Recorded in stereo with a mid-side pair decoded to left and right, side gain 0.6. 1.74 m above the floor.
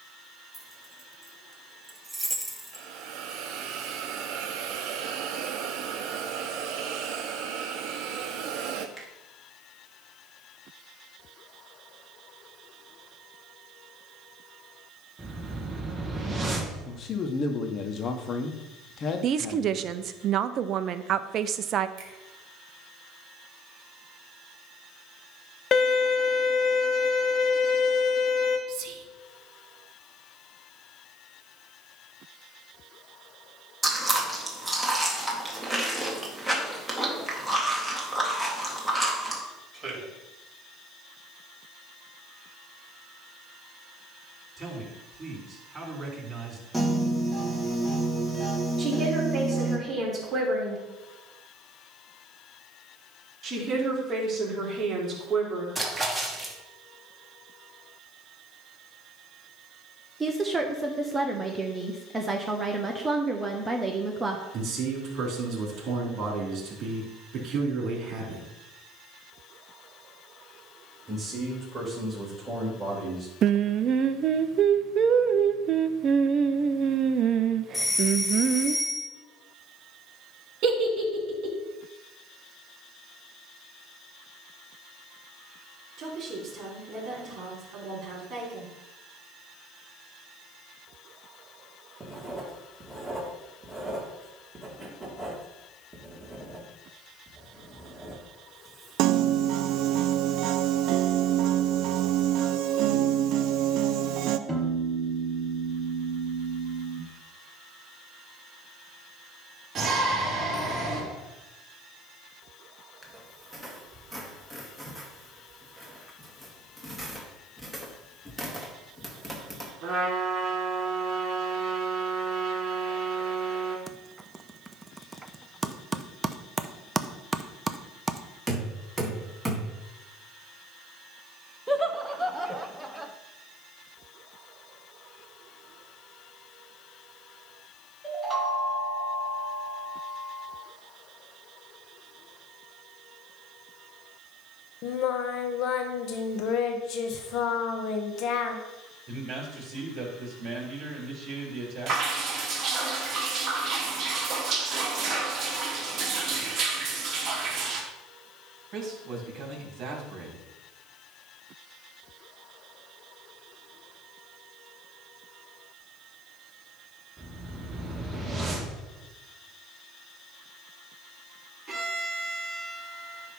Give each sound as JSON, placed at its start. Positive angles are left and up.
{"t": 0.5, "sound": "keys jangling", "azimuth_deg": -20, "distance_m": 3.0}
{"t": 2.7, "sound": "a hiss", "azimuth_deg": -70, "distance_m": 1.0}
{"t": 9.0, "sound": "a finger snap", "azimuth_deg": -25, "distance_m": 3.0}
{"t": 15.2, "sound": "a whoosh", "azimuth_deg": -20, "distance_m": 2.0}
{"t": 16.9, "sound": "a man speaking", "azimuth_deg": 40, "distance_m": 1.5}
{"t": 19.2, "sound": "a woman speaking", "azimuth_deg": -50, "distance_m": 0.6}
{"t": 22.0, "sound": "a finger snap", "azimuth_deg": -60, "distance_m": 1.9}
{"t": 25.7, "sound": "a violin", "azimuth_deg": 40, "distance_m": 1.6}
{"t": 28.7, "sound": "whispering", "azimuth_deg": -65, "distance_m": 1.0}
{"t": 33.8, "sound": "chewing", "azimuth_deg": -10, "distance_m": 2.0}
{"t": 39.7, "sound": "a man speaking", "azimuth_deg": -20, "distance_m": 4.0}
{"t": 44.6, "sound": "a man speaking", "azimuth_deg": -20, "distance_m": 4.5}
{"t": 46.7, "sound": "a piano", "azimuth_deg": -10, "distance_m": 1.9}
{"t": 48.8, "sound": "a woman speaking", "azimuth_deg": -25, "distance_m": 4.0}
{"t": 53.4, "sound": "a woman speaking", "azimuth_deg": -35, "distance_m": 4.0}
{"t": 55.8, "sound": "a splash", "azimuth_deg": -10, "distance_m": 2.5}
{"t": 60.2, "sound": "a woman speaking", "azimuth_deg": -20, "distance_m": 1.1}
{"t": 64.5, "sound": "a man speaking", "azimuth_deg": -55, "distance_m": 3.5}
{"t": 71.1, "sound": "a man speaking", "azimuth_deg": -15, "distance_m": 3.5}
{"t": 73.4, "sound": "singing", "azimuth_deg": -45, "distance_m": 0.6}
{"t": 77.7, "sound": "a doorbell", "azimuth_deg": 10, "distance_m": 0.8}
{"t": 80.6, "sound": "a giggle", "azimuth_deg": -60, "distance_m": 3.0}
{"t": 86.0, "sound": "a woman speaking", "azimuth_deg": -55, "distance_m": 4.0}
{"t": 92.0, "sound": "writing", "azimuth_deg": -10, "distance_m": 2.5}
{"t": 99.0, "sound": "a piano", "azimuth_deg": -65, "distance_m": 0.5}
{"t": 104.5, "sound": "a piano", "azimuth_deg": -20, "distance_m": 1.5}
{"t": 109.8, "sound": "a shout", "azimuth_deg": -35, "distance_m": 4.0}
{"t": 113.0, "sound": "a squeak", "azimuth_deg": 0, "distance_m": 1.9}
{"t": 119.8, "sound": "a trumpet", "azimuth_deg": -55, "distance_m": 4.0}
{"t": 123.9, "sound": "typing on a keyboard", "azimuth_deg": -15, "distance_m": 0.7}
{"t": 128.5, "sound": "knocking", "azimuth_deg": -5, "distance_m": 3.0}
{"t": 131.7, "sound": "laughter", "azimuth_deg": -10, "distance_m": 1.3}
{"t": 138.0, "sound": "a chime", "azimuth_deg": -10, "distance_m": 2.0}
{"t": 144.8, "sound": "singing", "azimuth_deg": 65, "distance_m": 1.2}
{"t": 149.1, "sound": "a man speaking", "azimuth_deg": -55, "distance_m": 4.5}
{"t": 151.9, "sound": "dripping", "azimuth_deg": -45, "distance_m": 2.5}
{"t": 158.7, "sound": "a man speaking", "azimuth_deg": -50, "distance_m": 4.0}
{"t": 167.2, "sound": "a whoosh", "azimuth_deg": -15, "distance_m": 3.0}
{"t": 171.7, "sound": "a violin", "azimuth_deg": -30, "distance_m": 4.5}